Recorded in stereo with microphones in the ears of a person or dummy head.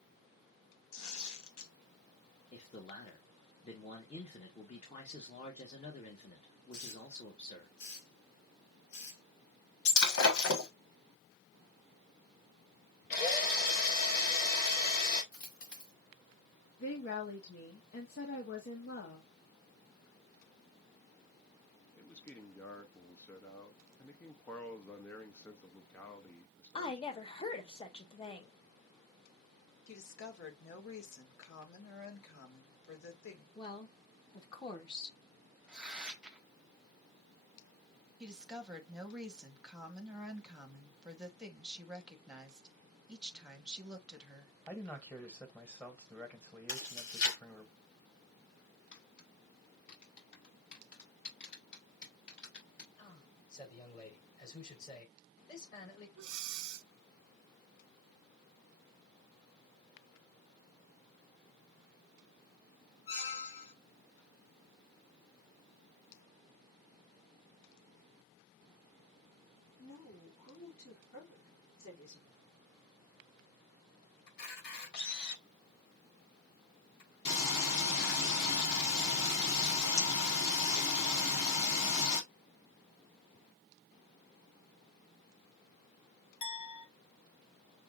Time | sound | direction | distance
0.9 | tearing paper | 70° left (ahead or behind) | 1.4 m
2.5 | a man speaking | 35° left (ahead or behind) | 1.4 m
6.7 | a hiss | 60° left (ahead or behind) | 1.6 m
9.8 | breaking glass | 85° left | 1.6 m
13.1 | a drill | 55° left (ahead or behind) | 1.3 m
15.3 | a dropped coin | 55° left (ahead or behind) | 2.5 m
16.8 | a woman speaking | 60° left (ahead or behind) | 1.5 m
22.0 | a man speaking | 5° left (ahead or behind) | 0.7 m
26.8 | a woman speaking | 30° left (ahead or behind) | 1.0 m
29.9 | a woman speaking | 65° left (ahead or behind) | 1.8 m
33.5 | a woman speaking | 25° left (ahead or behind) | 1.2 m
35.7 | tearing paper | centre (ahead or behind) | 0.7 m
38.2 | a woman speaking | 5° right (ahead or behind) | 1.1 m
44.7 | a man speaking | 10° left (ahead or behind) | 1.3 m
46.7 | chewing | 50° left (ahead or behind) | 4.5 m
48.9 | tapping | 50° left (ahead or behind) | 2.5 m
53.0 | a man speaking | 55° left (ahead or behind) | 4.5 m
56.2 | breathing | 65° right (ahead or behind) | 0.7 m
63.1 | a squeak | 35° left (ahead or behind) | 3 m
69.8 | a woman speaking | 35° left (ahead or behind) | 3.5 m
74.3 | a camera shutter | 60° left (ahead or behind) | 4 m
77.2 | frying | 35° left (ahead or behind) | 3.5 m
86.4 | a clink | 35° left (ahead or behind) | 1.3 m